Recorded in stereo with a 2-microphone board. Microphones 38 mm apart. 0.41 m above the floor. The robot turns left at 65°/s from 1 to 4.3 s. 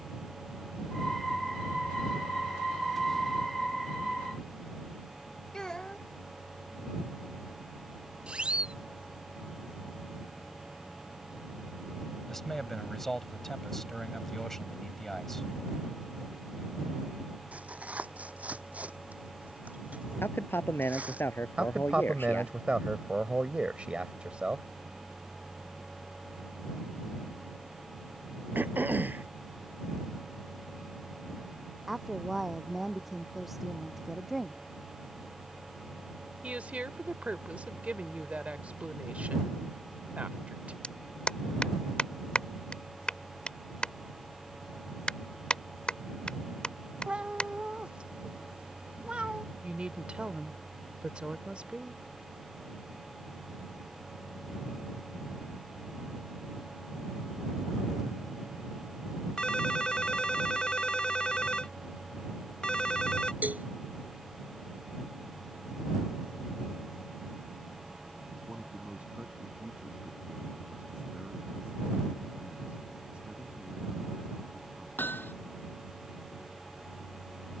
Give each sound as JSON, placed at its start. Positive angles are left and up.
{"t": 5.5, "sound": "a child speaking", "side_deg": 15}
{"t": 8.3, "sound": "a siren", "side_deg": -25}
{"t": 12.3, "sound": "a man speaking", "side_deg": 10}
{"t": 17.5, "sound": "tearing paper", "side_deg": -40}
{"t": 20.2, "sound": "a man speaking", "side_deg": 75}
{"t": 21.6, "sound": "a man speaking", "side_deg": -30}
{"t": 28.6, "sound": "throat clearing", "side_deg": -60}
{"t": 31.9, "sound": "a woman speaking", "side_deg": -5}
{"t": 36.4, "sound": "a woman speaking", "side_deg": -40}
{"t": 40.8, "sound": "a clap", "side_deg": 30}
{"t": 47.1, "sound": "a cat meowing", "side_deg": -30}
{"t": 49.6, "sound": "a woman speaking", "side_deg": -30}
{"t": 59.4, "sound": "a ringtone", "side_deg": 25}
{"t": 63.4, "sound": "a cowbell", "side_deg": -50}
{"t": 68.5, "sound": "a man speaking", "side_deg": -30}
{"t": 75.0, "sound": "hammering", "side_deg": 60}